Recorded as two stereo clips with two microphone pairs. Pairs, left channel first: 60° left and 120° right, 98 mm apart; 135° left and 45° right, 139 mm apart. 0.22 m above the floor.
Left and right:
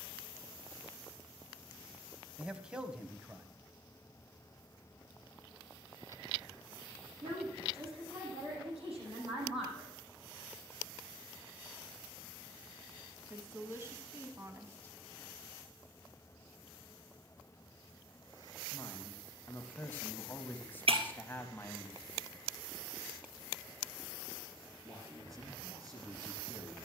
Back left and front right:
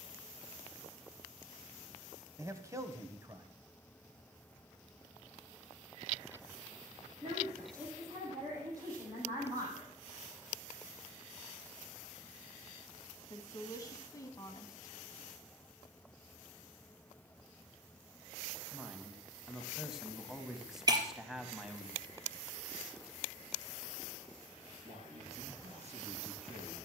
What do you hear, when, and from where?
2.4 s a man speaking: 55° right, 1.0 m
7.2 s a woman speaking: 110° right, 8 m
13.3 s a woman speaking: 175° right, 1.7 m
18.7 s a woman speaking: 45° left, 1.4 m
20.9 s breaking glass: 105° right, 1.7 m
24.8 s a man speaking: 75° right, 3 m